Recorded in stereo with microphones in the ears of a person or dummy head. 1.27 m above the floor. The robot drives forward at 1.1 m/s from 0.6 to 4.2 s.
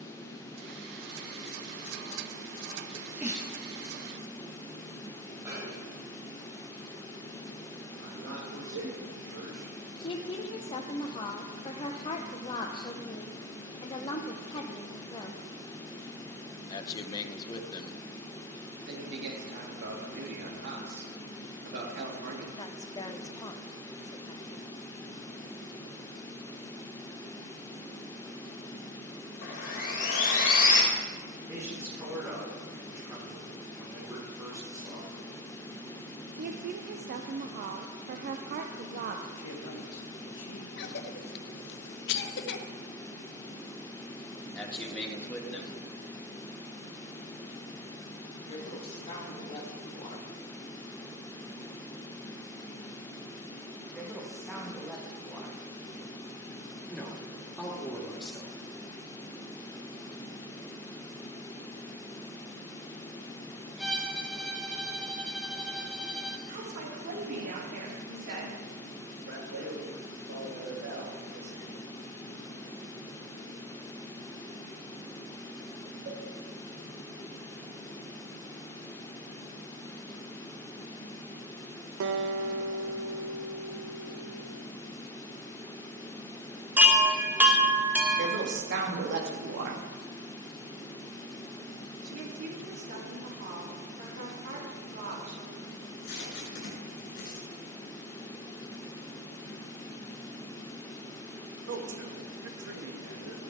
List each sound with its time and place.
2.9 s a sneeze: 10° right (ahead or behind), 1.7 m; by 3.5 s 15° right (ahead or behind), 1.0 m
5.5 s a snare drum: 10° right (ahead or behind), 4 m
8.0 s a man speaking: 85° right, 6 m
10.0 s a woman speaking: 30° left (ahead or behind), 0.7 m
16.7 s a man speaking: 25° left (ahead or behind), 0.7 m
18.9 s a man speaking: 60° right (ahead or behind), 3 m
22.6 s a woman speaking: 25° left (ahead or behind), 0.8 m
29.4 s sawing: 50° left (ahead or behind), 1.9 m
31.5 s a man speaking: 15° right (ahead or behind), 4.5 m
36.3 s a woman speaking: 50° right (ahead or behind), 0.6 m
39.4 s a man speaking: 70° left (ahead or behind), 1.4 m
40.8 s a cough: 60° left (ahead or behind), 1.1 m
44.5 s a man speaking: 5° left (ahead or behind), 2 m
48.5 s a woman speaking: 35° left (ahead or behind), 1.6 m
53.9 s a woman speaking: centre (ahead or behind), 1.3 m
56.9 s a man speaking: 5° left (ahead or behind), 2 m
63.8 s a violin: 5° right (ahead or behind), 1.2 m
66.5 s a woman speaking: 55° right (ahead or behind), 3 m
69.3 s a man speaking: 85° right, 4.5 m
76.0 s a cowbell: 50° right (ahead or behind), 3.5 m
82.0 s a guitar: 65° right (ahead or behind), 0.6 m
86.8 s a chime: 10° right (ahead or behind), 0.9 m
88.2 s a woman speaking: 60° right (ahead or behind), 2 m
92.0 s a woman speaking: 65° right (ahead or behind), 3.5 m
95.8 s tape being pulled: 55° left (ahead or behind), 3 m
101.7 s a man speaking: 80° right, 1.8 m